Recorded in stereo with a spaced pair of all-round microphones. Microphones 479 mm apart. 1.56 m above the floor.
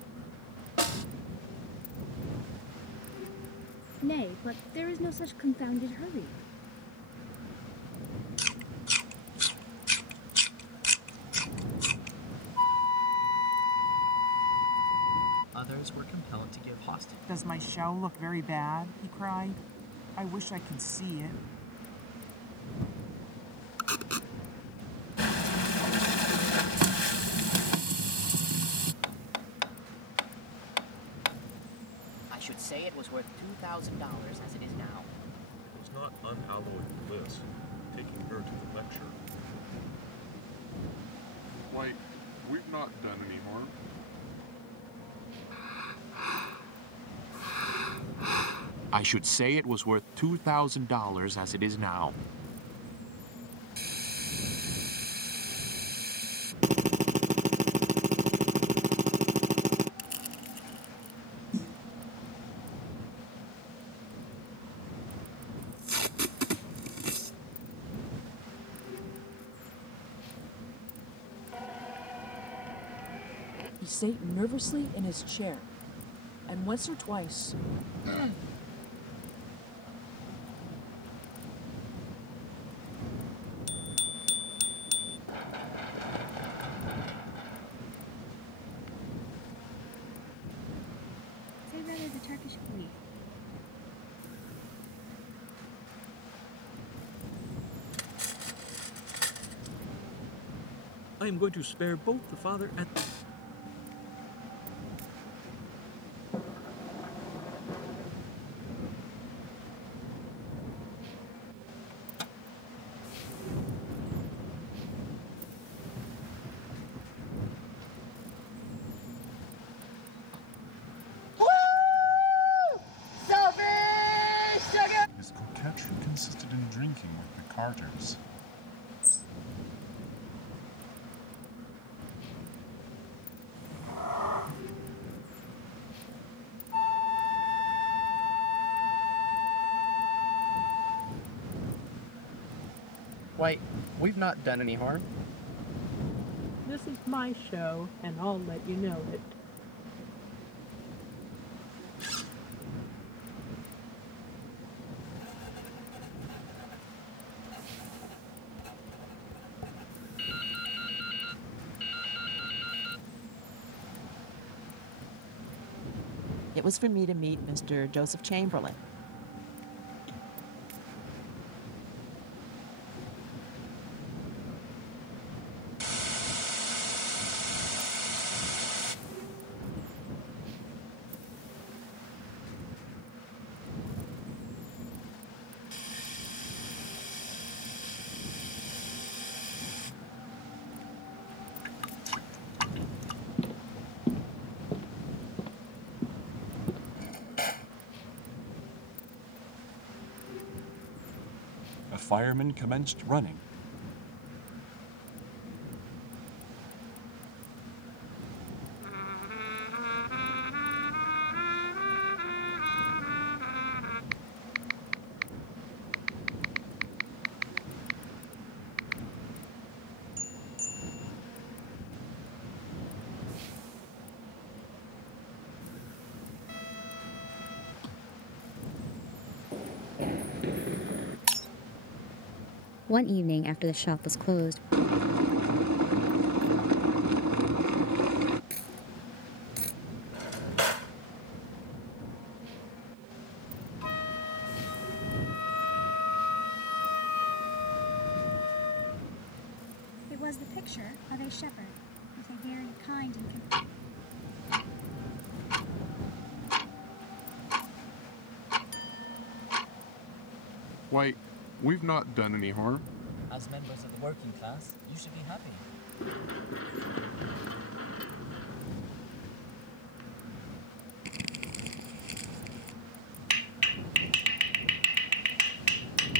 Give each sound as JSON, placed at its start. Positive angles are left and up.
{"t": 0.8, "sound": "a snare drum", "side_deg": -80}
{"t": 4.0, "sound": "a woman speaking", "side_deg": 20}
{"t": 8.4, "sound": "chewing", "side_deg": 40}
{"t": 12.6, "sound": "a flute", "side_deg": -35}
{"t": 15.5, "sound": "a man speaking", "side_deg": 80}
{"t": 17.3, "sound": "a woman speaking", "side_deg": -5}
{"t": 23.8, "sound": "tape being pulled", "side_deg": -30}
{"t": 25.2, "sound": "breathing", "side_deg": 55}
{"t": 26.8, "sound": "a running tap", "side_deg": -55}
{"t": 29.0, "sound": "hammering", "side_deg": 70}
{"t": 32.3, "sound": "a man speaking", "side_deg": 80}
{"t": 35.6, "sound": "a man speaking", "side_deg": 30}
{"t": 41.7, "sound": "a man speaking", "side_deg": -55}
{"t": 45.5, "sound": "breathing", "side_deg": 35}
{"t": 48.9, "sound": "a man speaking", "side_deg": -45}
{"t": 53.8, "sound": "frying", "side_deg": -20}
{"t": 56.6, "sound": "a drill", "side_deg": -15}
{"t": 60.0, "sound": "crushing", "side_deg": 50}
{"t": 61.5, "sound": "a snare drum", "side_deg": -5}
{"t": 65.6, "sound": "tape being pulled", "side_deg": -35}
{"t": 71.5, "sound": "singing", "side_deg": -5}
{"t": 73.8, "sound": "a woman speaking", "side_deg": 10}
{"t": 78.0, "sound": "throat clearing", "side_deg": -65}
{"t": 83.7, "sound": "a bicycle bell", "side_deg": 85}
{"t": 85.3, "sound": "running footsteps", "side_deg": 65}
{"t": 91.7, "sound": "a woman speaking", "side_deg": 20}
{"t": 97.9, "sound": "cutlery clinking", "side_deg": -25}
{"t": 101.2, "sound": "a man speaking", "side_deg": 30}
{"t": 103.0, "sound": "a snare drum", "side_deg": 55}
{"t": 106.3, "sound": "a sliding door", "side_deg": 5}
{"t": 111.9, "sound": "a microwave", "side_deg": 65}
{"t": 115.9, "sound": "running footsteps", "side_deg": -5}
{"t": 121.4, "sound": "a shout", "side_deg": 55}
{"t": 125.2, "sound": "a man speaking", "side_deg": 70}
{"t": 129.0, "sound": "a bird", "side_deg": 25}
{"t": 133.6, "sound": "a cat meowing", "side_deg": 40}
{"t": 136.7, "sound": "a flute", "side_deg": -35}
{"t": 143.4, "sound": "a man speaking", "side_deg": -70}
{"t": 146.7, "sound": "a woman speaking", "side_deg": 5}
{"t": 152.0, "sound": "a zipper", "side_deg": -25}
{"t": 155.2, "sound": "writing", "side_deg": 85}
{"t": 160.2, "sound": "dripping", "side_deg": 80}
{"t": 166.6, "sound": "a woman speaking", "side_deg": -60}
{"t": 170.1, "sound": "a thud", "side_deg": 25}
{"t": 175.8, "sound": "a hiss", "side_deg": -75}
{"t": 185.7, "sound": "sawing", "side_deg": 15}
{"t": 191.7, "sound": "a running tap", "side_deg": 50}
{"t": 193.4, "sound": "footsteps", "side_deg": 10}
{"t": 196.9, "sound": "a drawer", "side_deg": 15}
{"t": 201.9, "sound": "a man speaking", "side_deg": -70}
{"t": 208.8, "sound": "a trumpet", "side_deg": 20}
{"t": 214.1, "sound": "typing on a keyboard", "side_deg": -40}
{"t": 220.2, "sound": "a bell", "side_deg": -65}
{"t": 226.5, "sound": "a violin", "side_deg": -40}
{"t": 227.8, "sound": "a thud", "side_deg": 40}
{"t": 229.5, "sound": "running footsteps", "side_deg": -15}
{"t": 231.3, "sound": "breaking glass", "side_deg": -60}
{"t": 232.9, "sound": "a woman speaking", "side_deg": 20}
{"t": 234.7, "sound": "boiling", "side_deg": -35}
{"t": 238.5, "sound": "a dropped coin", "side_deg": -20}
{"t": 240.1, "sound": "a drawer", "side_deg": -75}
{"t": 243.8, "sound": "a flute", "side_deg": 35}
{"t": 250.1, "sound": "a woman speaking", "side_deg": 20}
{"t": 253.5, "sound": "ticking", "side_deg": 40}
{"t": 258.7, "sound": "a clink", "side_deg": 20}
{"t": 260.9, "sound": "a man speaking", "side_deg": 45}
{"t": 263.3, "sound": "a man speaking", "side_deg": 80}
{"t": 266.0, "sound": "running footsteps", "side_deg": 25}
{"t": 271.1, "sound": "crumpling", "side_deg": -35}
{"t": 273.3, "sound": "a clap", "side_deg": -45}